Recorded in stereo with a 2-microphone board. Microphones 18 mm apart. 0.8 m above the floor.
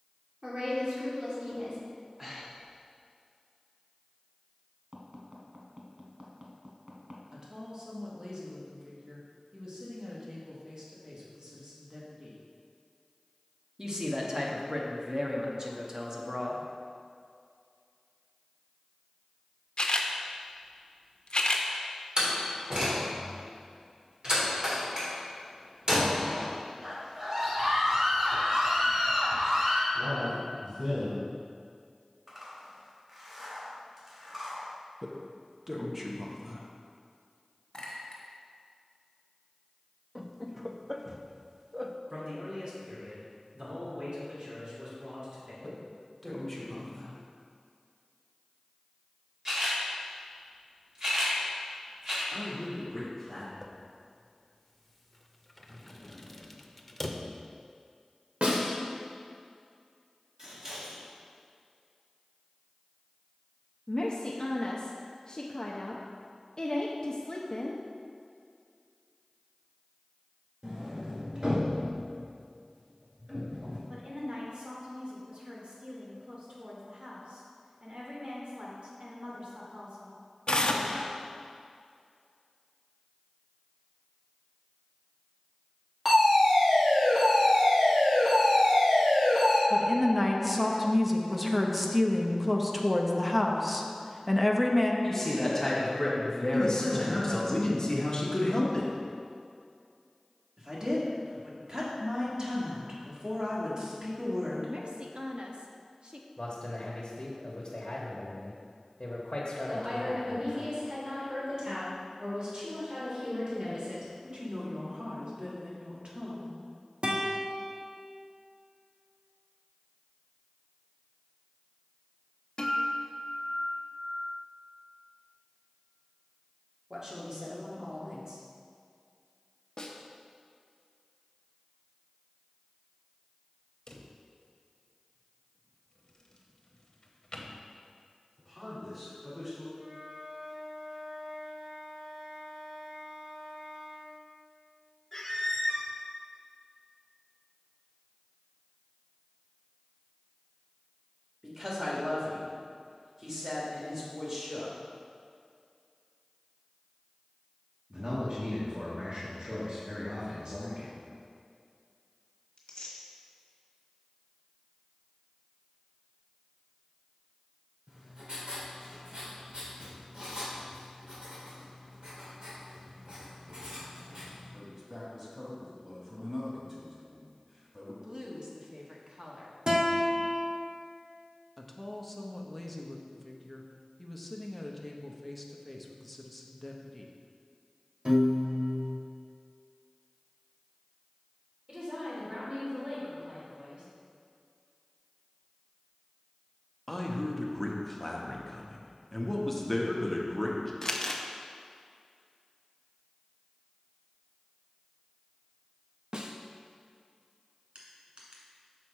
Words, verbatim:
Array the scrupulous Enos. A tall, somewhat lazy looking figure, he was sitting at a table face to face with the citizen deputy. You see that type of Briton very much in hotels abroad. But don't you bother. From the earliest period, the whole weight of the church was brought to bear. But don't you bother. I really great plan. Mercy on us, she cried out. It ain't to sleep in. But in the night soft music was heard stealing close towards the house, and every man slept, and the mother slept also. But in the night soft music was heard stealing close towards the house, and every man... You see that type of Briton very much in hotels. We didn't see how she could help it. If I did, I would cut my tongue out before I would speak a word. Mercy on us. She... Lost in a heavy sleep, of which they had no memory. They were quite struggling. The iron Epimetheus had not heard the tap, or was too much out of humor to notice it. But you know your heart is better than your tongue. What shall we set among all nights? Upon this, brothers told Because I love you, he said, and his voice shook. The knowledge needed for a rational choice very often is lacking. His back was covered with blood from another contusion wound. But blue is the favorite color. A tall, somewhat lazy-looking figure, he was sitting at a table face to face with the citizen deputy. It is I, the brownie of the lake, replied the voice. I heard a great clattering coming, and what was there but a great...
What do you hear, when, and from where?
0.4 s a woman speaking: 60° right (ahead or behind), 2.5 m
2.2 s breathing: 15° right (ahead or behind), 2 m
4.9 s tapping: 55° right (ahead or behind), 1.2 m
7.3 s a woman speaking: 40° right (ahead or behind), 1.3 m
13.8 s a man speaking: 35° right (ahead or behind), 0.9 m
19.8 s a camera shutter: 55° left (ahead or behind), 0.6 m
22.2 s a door slam: 35° right (ahead or behind), 2 m
26.8 s a scream: 25° right (ahead or behind), 2 m
29.9 s a man speaking: 35° right (ahead or behind), 2.5 m
32.3 s a zipper: 20° right (ahead or behind), 2.5 m
35.0 s a man speaking: 15° right (ahead or behind), 0.8 m
37.7 s a clink: 45° left (ahead or behind), 1.2 m
40.1 s laughter: 10° right (ahead or behind), 0.6 m
42.1 s a man speaking: 45° right (ahead or behind), 2.5 m
45.6 s a man speaking: centre (ahead or behind), 1.9 m
49.5 s a camera shutter: 30° right (ahead or behind), 2 m
52.3 s a man speaking: 5° right (ahead or behind), 1.7 m
53.6 s a drawer: 5° left (ahead or behind), 0.5 m
58.4 s a snare drum: 80° right, 1.2 m
60.4 s scissors: 30° right (ahead or behind), 2.0 m
63.9 s a woman speaking: 35° left (ahead or behind), 0.6 m
70.6 s a sliding door: 50° right (ahead or behind), 1.9 m
73.9 s a woman speaking: 70° right (ahead or behind), 1.9 m
80.5 s tearing paper: 50° left (ahead or behind), 0.6 m
86.0 s a fire alarm: 15° right (ahead or behind), 2.5 m
89.7 s a woman speaking: 10° right (ahead or behind), 0.6 m
95.0 s a man speaking: 15° left (ahead or behind), 1.4 m
96.5 s a man speaking: 35° left (ahead or behind), 1.2 m
100.6 s a woman speaking: 40° right (ahead or behind), 1.6 m
104.6 s a woman speaking: 60° right (ahead or behind), 0.8 m
106.4 s a man speaking: 45° left (ahead or behind), 1.0 m
109.7 s a woman speaking: 45° right (ahead or behind), 2 m
114.2 s a woman speaking: 65° right (ahead or behind), 1.7 m
117.0 s a guitar: 75° right (ahead or behind), 0.7 m
122.6 s a guitar: 40° left (ahead or behind), 0.7 m
126.9 s a woman speaking: 30° right (ahead or behind), 1.7 m
129.8 s a snare drum: 40° left (ahead or behind), 0.7 m
133.9 s a drawer: 40° left (ahead or behind), 0.8 m
138.4 s a man speaking: 5° right (ahead or behind), 2.5 m
139.8 s a flute: 60° right (ahead or behind), 1.6 m
145.1 s a squeak: 15° left (ahead or behind), 0.8 m
151.4 s a woman speaking: 25° right (ahead or behind), 1.8 m
157.9 s a man speaking: 50° right (ahead or behind), 1.3 m
162.6 s tearing paper: 50° left (ahead or behind), 1.4 m
167.9 s writing: 55° right (ahead or behind), 2.5 m
174.5 s a man speaking: 20° right (ahead or behind), 2.0 m
178.0 s a woman speaking: 45° right (ahead or behind), 1.2 m
179.7 s a guitar: 50° right (ahead or behind), 1.2 m
181.6 s a woman speaking: centre (ahead or behind), 0.7 m
188.1 s a piano: 65° right (ahead or behind), 1.5 m
191.7 s a woman speaking: 65° right (ahead or behind), 2.5 m
196.9 s a man speaking: 5° left (ahead or behind), 0.9 m
200.8 s crumpling: 30° left (ahead or behind), 0.6 m
206.1 s a snare drum: 45° right (ahead or behind), 0.5 m
207.8 s crushing: 65° right (ahead or behind), 1.3 m